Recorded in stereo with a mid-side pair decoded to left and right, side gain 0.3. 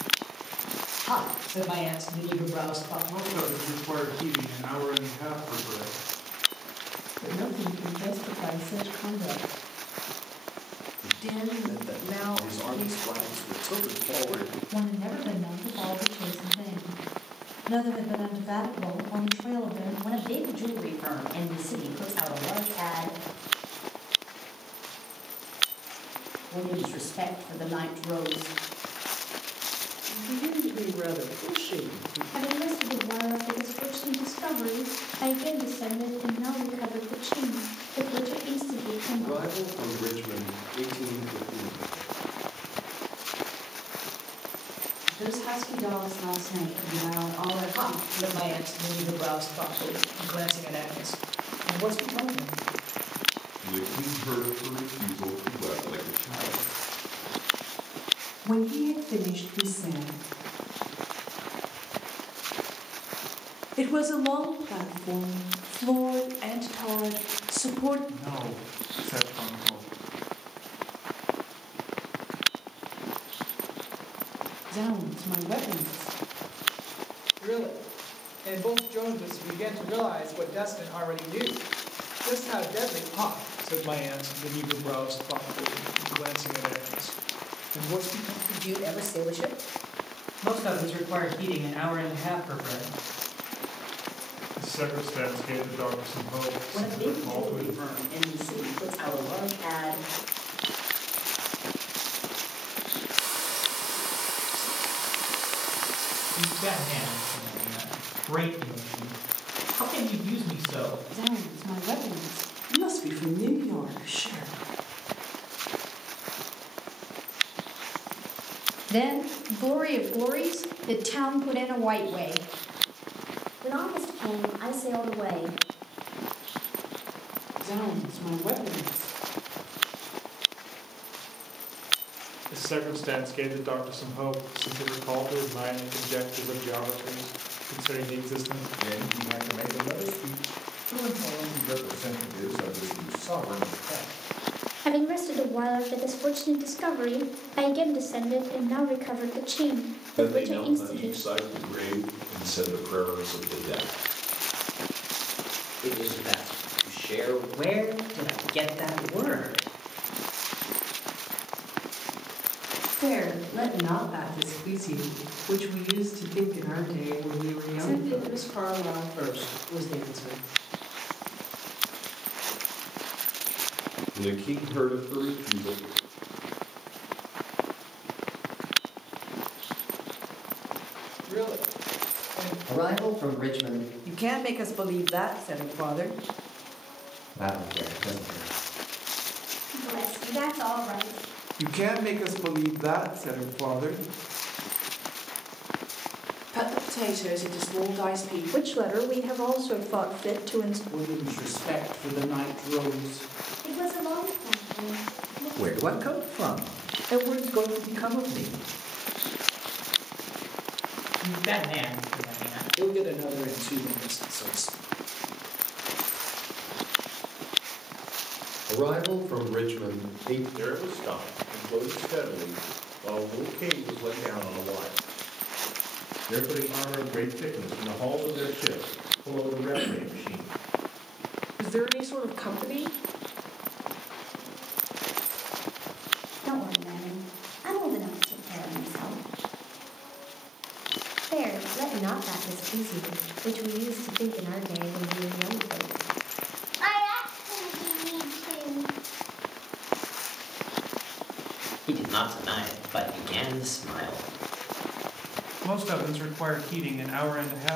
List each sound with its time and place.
1.1 s a man speaking: 55° left, 1.1 m
3.1 s a man speaking: 60° right, 0.9 m
7.2 s a woman speaking: 40° left, 1.1 m
11.0 s a man speaking: 60° left, 0.6 m
14.7 s a woman speaking: 40° left, 1.1 m
20.0 s a woman speaking: 40° left, 1.1 m
26.5 s a woman speaking: 40° left, 1.1 m
30.1 s a woman speaking: 60° right, 0.5 m
32.3 s a woman speaking: 45° left, 1.1 m
39.2 s a man speaking: 70° left, 0.7 m
45.1 s a woman speaking: 65° right, 0.9 m
47.7 s a man speaking: 60° right, 0.8 m
53.6 s a man speaking: 40° left, 1.2 m
58.5 s a woman speaking: 50° left, 1.1 m
63.8 s a woman speaking: 35° left, 0.6 m
68.1 s a man speaking: 5° left, 0.8 m
74.7 s a woman speaking: 30° right, 0.6 m
77.4 s a woman speaking: 30° left, 0.7 m
83.1 s a man speaking: 60° left, 0.5 m
88.4 s a man speaking: straight ahead, 0.6 m
90.4 s a man speaking: 45° left, 1.1 m
94.6 s a man speaking: 35° left, 1.1 m
96.7 s a woman speaking: 60° left, 0.9 m
103.2 s frying: 65° right, 0.7 m
106.4 s a man speaking: 40° left, 1.2 m
111.1 s a woman speaking: 45° right, 0.7 m
112.7 s a woman speaking: 30° left, 1.0 m
118.9 s a woman speaking: 5° right, 0.7 m
123.6 s a woman speaking: 35° right, 0.7 m
127.6 s a woman speaking: 50° left, 0.9 m
132.5 s a man speaking: 60° right, 0.6 m
138.8 s a man speaking: 40° left, 1.0 m
144.8 s a woman speaking: 10° right, 0.6 m
150.2 s a man speaking: 55° right, 0.7 m
155.8 s a man speaking: 60° left, 0.8 m
157.6 s a man speaking: 50° left, 1.0 m
163.0 s a woman speaking: 60° left, 1.0 m
167.8 s a woman speaking: 65° left, 0.8 m
174.2 s a man speaking: 55° left, 0.9 m
181.3 s a woman speaking: 65° right, 0.8 m
182.7 s a man speaking: 65° left, 1.0 m
184.1 s a woman speaking: 20° right, 0.6 m
187.3 s a man speaking: 35° left, 1.2 m
189.7 s a woman speaking: 65° right, 0.9 m
191.6 s a woman speaking: 70° right, 0.5 m
196.5 s a woman speaking: 40° left, 0.7 m
198.5 s a woman speaking: 20° right, 0.5 m
200.9 s a woman speaking: 40° left, 0.9 m
203.6 s a woman speaking: 70° left, 0.8 m
205.6 s a man speaking: 60° right, 0.5 m
211.2 s a man speaking: 50° left, 1.1 m
212.8 s a man speaking: 40° left, 0.7 m
218.7 s a man speaking: 70° right, 0.7 m
220.6 s a man speaking: 55° right, 0.6 m
226.3 s a man speaking: 35° left, 1.1 m
229.7 s throat clearing: 5° right, 0.5 m
231.6 s a woman speaking: 15° right, 0.6 m
236.4 s a woman speaking: 50° right, 0.8 m
241.3 s a woman speaking: 35° right, 0.6 m
246.8 s a child speaking: 15° right, 0.7 m
251.9 s a man speaking: 30° left, 0.8 m
255.6 s a man speaking: 5° left, 0.7 m